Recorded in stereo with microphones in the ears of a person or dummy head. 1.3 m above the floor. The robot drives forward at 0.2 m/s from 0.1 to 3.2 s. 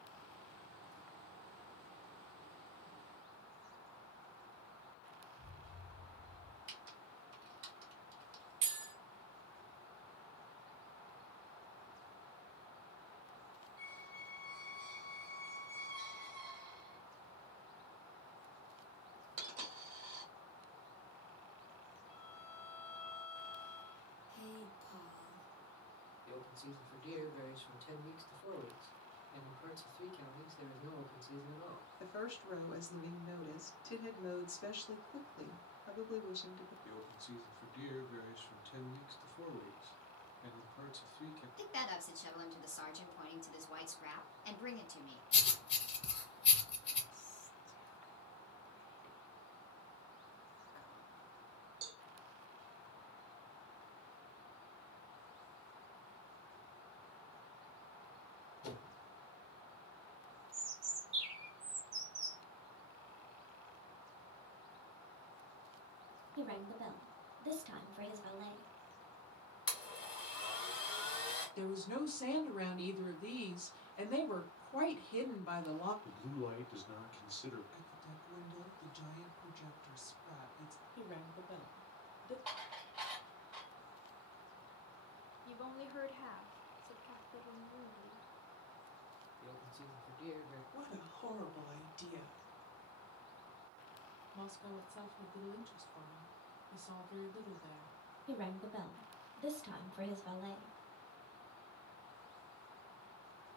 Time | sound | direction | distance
5.4 | an explosion | 55° left (ahead or behind) | 0.8 m
6.7 | typing on a keyboard | 55° right (ahead or behind) | 0.6 m
8.6 | a bell | 50° right (ahead or behind) | 1.0 m
13.8 | a squeak | 20° right (ahead or behind) | 0.8 m
19.4 | a dropped coin | 35° right (ahead or behind) | 1.1 m
22.1 | a violin | 40° left (ahead or behind) | 1.0 m
24.3 | a woman speaking | 80° left | 1.3 m
26.2 | a man speaking | 70° left (ahead or behind) | 1.6 m
32.0 | a woman speaking | 85° left | 1.2 m
36.8 | a man speaking | 60° left (ahead or behind) | 0.9 m
41.6 | a woman speaking | 70° left (ahead or behind) | 1.0 m
45.3 | writing | 30° left (ahead or behind) | 0.7 m
47.1 | whispering | 60° left (ahead or behind) | 0.8 m
51.8 | a cowbell | 40° right (ahead or behind) | 0.6 m
58.6 | a whoosh | 50° left (ahead or behind) | 0.9 m
60.5 | a bird | 35° right (ahead or behind) | 1.0 m
66.4 | a woman speaking | 75° right (ahead or behind) | 0.8 m
69.7 | a blender | 70° left (ahead or behind) | 1.9 m
71.6 | a woman speaking | 50° left (ahead or behind) | 1.0 m
76.0 | a man speaking | 35° left (ahead or behind) | 0.7 m
77.7 | a woman speaking | 65° left (ahead or behind) | 1.5 m
81.0 | a woman speaking | 40° left (ahead or behind) | 0.8 m
82.5 | dishes clattering | 5° left (ahead or behind) | 1.5 m
85.5 | a woman speaking | 70° left (ahead or behind) | 0.6 m
89.4 | a man speaking | 10° left (ahead or behind) | 0.5 m
90.7 | a woman speaking | 75° left (ahead or behind) | 1.6 m
94.3 | a woman speaking | 30° left (ahead or behind) | 1.1 m
98.3 | a woman speaking | centre (ahead or behind) | 1.6 m